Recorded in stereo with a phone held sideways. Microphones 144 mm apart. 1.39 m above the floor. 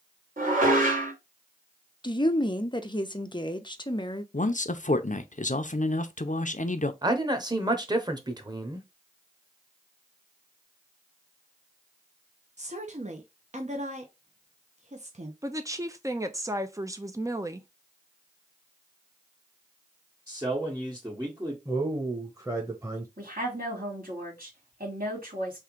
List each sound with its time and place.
0.4 s dishes clattering: 75° right (ahead or behind), 2 m
2.0 s a woman speaking: 30° left (ahead or behind), 0.6 m
4.3 s a man speaking: 60° left (ahead or behind), 0.5 m
7.0 s a man speaking: 30° right (ahead or behind), 0.8 m
12.6 s a woman speaking: 55° right (ahead or behind), 0.8 m
15.4 s a woman speaking: 20° right (ahead or behind), 0.6 m
20.3 s a man speaking: 20° right (ahead or behind), 1.5 m
21.6 s a man speaking: 25° right (ahead or behind), 0.8 m
23.2 s a woman speaking: 85° right, 2 m